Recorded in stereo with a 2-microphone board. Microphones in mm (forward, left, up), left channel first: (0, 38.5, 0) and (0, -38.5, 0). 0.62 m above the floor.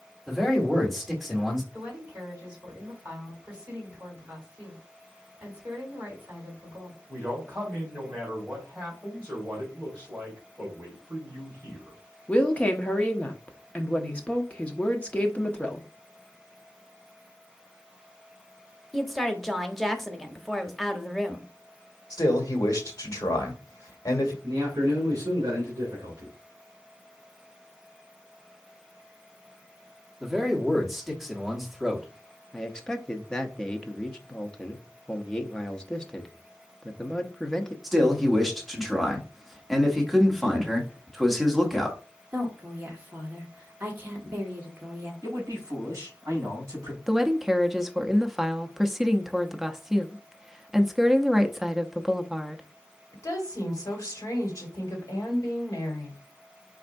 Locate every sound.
0.3 s a man speaking: centre (ahead or behind), 2.0 m
1.7 s a woman speaking: 25° right (ahead or behind), 3.5 m
7.1 s a man speaking: 15° right (ahead or behind), 2.5 m
12.3 s a woman speaking: 15° left (ahead or behind), 0.8 m
18.9 s a woman speaking: 5° left (ahead or behind), 0.7 m
22.1 s a man speaking: 45° left (ahead or behind), 1.5 m
24.4 s a man speaking: 50° right (ahead or behind), 2 m
30.2 s a man speaking: centre (ahead or behind), 1.3 m
32.5 s a man speaking: 10° left (ahead or behind), 0.6 m
37.8 s a man speaking: centre (ahead or behind), 1.4 m
42.3 s a woman speaking: 25° right (ahead or behind), 1.4 m
45.2 s a man speaking: 40° right (ahead or behind), 3 m
47.1 s a woman speaking: 5° right (ahead or behind), 0.5 m
53.1 s a woman speaking: 45° left (ahead or behind), 1.6 m